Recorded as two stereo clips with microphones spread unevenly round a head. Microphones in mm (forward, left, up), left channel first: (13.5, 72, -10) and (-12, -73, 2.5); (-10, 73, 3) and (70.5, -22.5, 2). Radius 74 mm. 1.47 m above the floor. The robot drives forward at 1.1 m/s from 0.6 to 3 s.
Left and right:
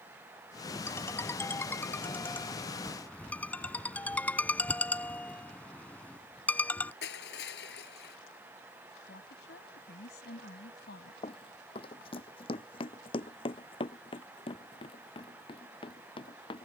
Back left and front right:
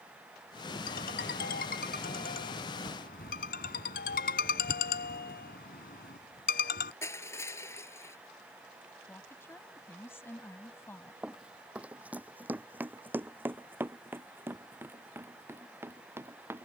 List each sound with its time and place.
0.9 s a ringtone: 155° left; by 6.9 s 160° left
7.0 s crushing: 60° left
9.1 s a woman speaking: 60° left
11.2 s running footsteps: 30° left; by 16.7 s 20° left